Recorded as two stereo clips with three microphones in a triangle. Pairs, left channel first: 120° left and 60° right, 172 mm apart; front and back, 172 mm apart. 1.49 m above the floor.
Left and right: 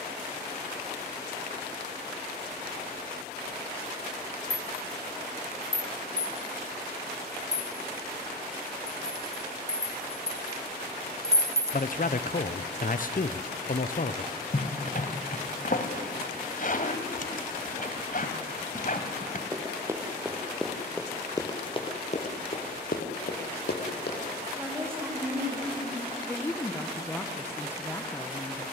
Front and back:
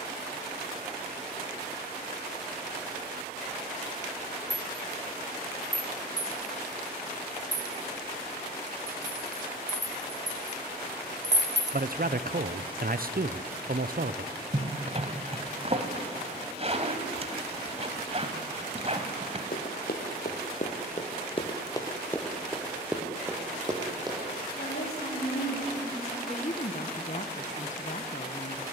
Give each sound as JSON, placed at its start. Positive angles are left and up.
{"t": 4.5, "sound": "a rattle", "azimuth_deg": 110, "distance_m": 0.9}
{"t": 6.2, "sound": "a rattle", "azimuth_deg": -135, "distance_m": 2.5}
{"t": 11.7, "sound": "a man speaking", "azimuth_deg": 155, "distance_m": 0.9}
{"t": 14.5, "sound": "a zipper", "azimuth_deg": 140, "distance_m": 2.0}
{"t": 19.5, "sound": "running footsteps", "azimuth_deg": 5, "distance_m": 4.0}
{"t": 24.6, "sound": "a woman speaking", "azimuth_deg": 15, "distance_m": 6.0}
{"t": 26.3, "sound": "a woman speaking", "azimuth_deg": 45, "distance_m": 1.5}